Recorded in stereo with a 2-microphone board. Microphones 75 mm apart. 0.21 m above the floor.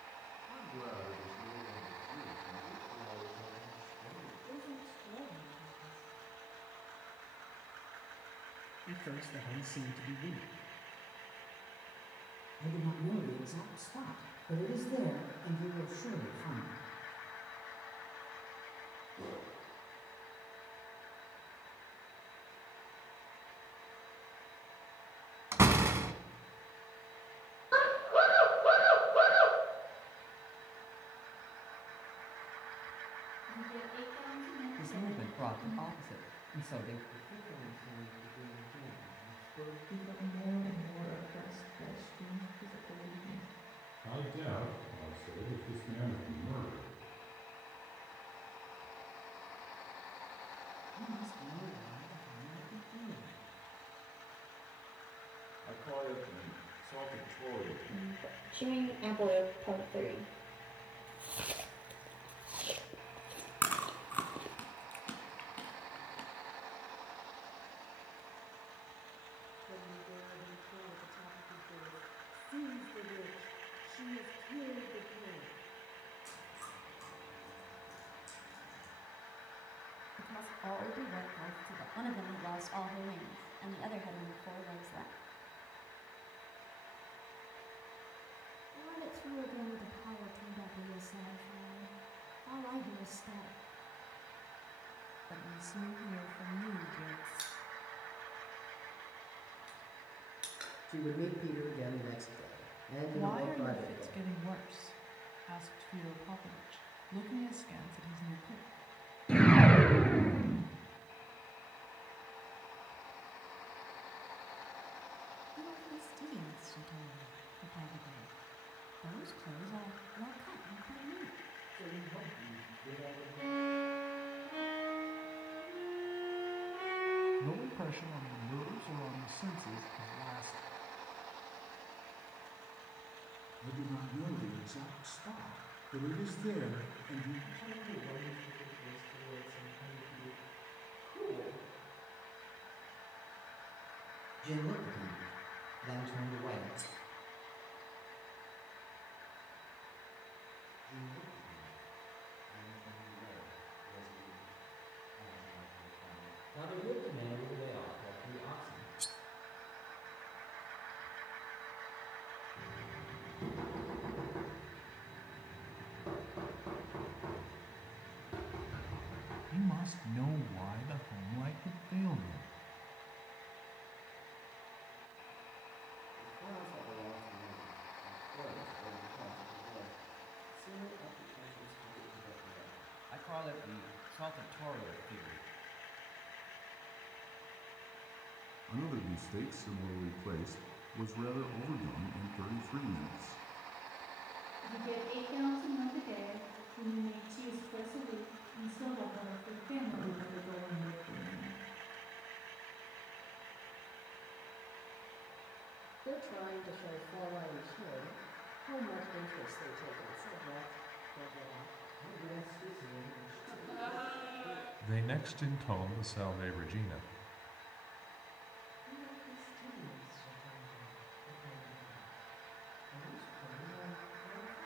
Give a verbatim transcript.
Agora você me repetiu quando nós éramos como? Eu somos como? At first, the hunt seemed to be winning. I do not know the exact spot, but it is there, and you will surely find it. This movement brought them opposite, and so they become more and more oppressed by strange physical weakness. I doubt, I say, if this man has been murdered. He must be murdered from another being. I call it an self-employed. Chewing Apple Part three. All be worked off till that one of them had lost all her wings, and the other had only four legs left. Run it through again with the power turned up in your side fire. All I hear is static. But we soon hear from you, Jakes. She would meet Peter again the next day. And why are your fits getting worse? Asked Fyodor Pavlovich, looking askance at his new cook. She told me, replied the girl. Those clothes are well cut and quite neat. So you help me get out of the No impression on the nerves or on the senses is lasting. I do not know the exact spot, but it is there, and you can do wonderful things towards some kind of you. Cool. Jim looked at him, then turned away. Jim looked at him, then turned away, resolute, as like her father. Now they lived a man with a way off like three oxen. You must know why the home light would fail you. I call it the saltatorial theory. Another mistake similarly placed was rather overdone in thirty-three minutes. You get eight gallons of milk a day, and you make cheese twice a week, and still don't have enough for the family. They're trying to show four-line here how much interest they take in the subject. They next intoned the Salve Regina.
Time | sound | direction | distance
0.5 | a man speaking | 15° right (ahead or behind) | 2.5 m
4.5 | a woman speaking | 75° left (ahead or behind) | 5 m
8.9 | a man speaking | 15° left (ahead or behind) | 3 m
12.6 | a woman speaking | 65° left (ahead or behind) | 5.5 m
19.2 | a whoosh | 10° right (ahead or behind) | 6 m
25.5 | a door slam | 35° right (ahead or behind) | 1.1 m
27.7 | a scream | 20° left (ahead or behind) | 7.5 m
33.5 | a woman speaking | 25° right (ahead or behind) | 8.5 m
34.8 | a woman speaking | 10° left (ahead or behind) | 1.0 m
37.1 | a man speaking | 50° left (ahead or behind) | 4 m
39.9 | a woman speaking | 70° left (ahead or behind) | 5.5 m
44.0 | a man speaking | 45° right (ahead or behind) | 7.5 m
51.0 | a man speaking | 50° left (ahead or behind) | 3 m
55.6 | a man speaking | 45° left (ahead or behind) | 5 m
57.9 | chewing | 20° right (ahead or behind) | 0.9 m
63.6 | chewing | 25° left (ahead or behind) | 1.8 m
69.7 | a woman speaking | 60° right (ahead or behind) | 2.5 m
76.2 | chewing | 5° right (ahead or behind) | 8.5 m
80.2 | a woman speaking | 25° left (ahead or behind) | 1.4 m
82.0 | a woman speaking | 5° left (ahead or behind) | 1.3 m
88.7 | a woman speaking | 45° right (ahead or behind) | 2 m
95.3 | a woman speaking | centre (ahead or behind) | 0.9 m
97.2 | a pop | 15° right (ahead or behind) | 3.5 m
100.9 | a man speaking | 40° left (ahead or behind) | 3 m
103.1 | a woman speaking | 10° right (ahead or behind) | 1.1 m
109.3 | a whoosh | 15° left (ahead or behind) | 0.9 m
115.6 | a woman speaking | 5° right (ahead or behind) | 1.4 m
121.7 | a man speaking | 20° left (ahead or behind) | 6 m
123.4 | a violin | 20° right (ahead or behind) | 5 m
127.4 | a man speaking | 20° right (ahead or behind) | 1.1 m
133.6 | a woman speaking | centre (ahead or behind) | 4 m
137.4 | a woman speaking | 20° right (ahead or behind) | 7.5 m
144.4 | a man speaking | 5° right (ahead or behind) | 7 m
146.8 | cutlery clinking | 40° left (ahead or behind) | 2 m
150.9 | a man speaking | 5° left (ahead or behind) | 9 m
156.5 | a man speaking | 75° left (ahead or behind) | 6.5 m
159.0 | cutlery clinking | 5° left (ahead or behind) | 0.6 m
162.6 | knocking | 15° right (ahead or behind) | 7.5 m
169.5 | a man speaking | 20° right (ahead or behind) | 1.0 m
176.2 | a man speaking | 25° left (ahead or behind) | 5.5 m
183.1 | a man speaking | 20° right (ahead or behind) | 1.4 m
188.7 | a man speaking | 40° right (ahead or behind) | 1.7 m
194.6 | a woman speaking | 40° right (ahead or behind) | 4.5 m
199.9 | a woman speaking | 35° right (ahead or behind) | 2.5 m
206.1 | a woman speaking | 65° left (ahead or behind) | 4 m
212.0 | a man speaking | 10° left (ahead or behind) | 9.5 m
213.5 | laughter | 5° right (ahead or behind) | 1.9 m
214.8 | a man speaking | 5° left (ahead or behind) | 1.0 m
218.9 | a woman speaking | centre (ahead or behind) | 10 m